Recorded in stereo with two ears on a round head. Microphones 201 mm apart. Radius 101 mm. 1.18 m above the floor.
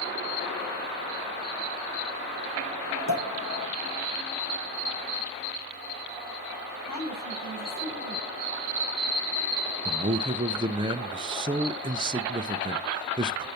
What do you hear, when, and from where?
3.1 s a pop: 75° left (ahead or behind), 5 m
6.9 s a woman speaking: 85° left, 8 m
9.8 s a man speaking: 20° right (ahead or behind), 0.6 m